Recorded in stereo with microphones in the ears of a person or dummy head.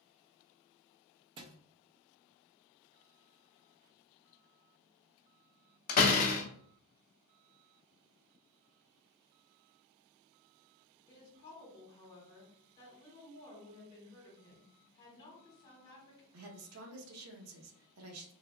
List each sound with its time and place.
1.4 s a thud: 30° right (ahead or behind), 0.5 m
5.9 s a door slam: 45° left (ahead or behind), 0.5 m
11.1 s a woman speaking: 30° left (ahead or behind), 1.6 m
16.3 s a woman speaking: 90° right, 0.8 m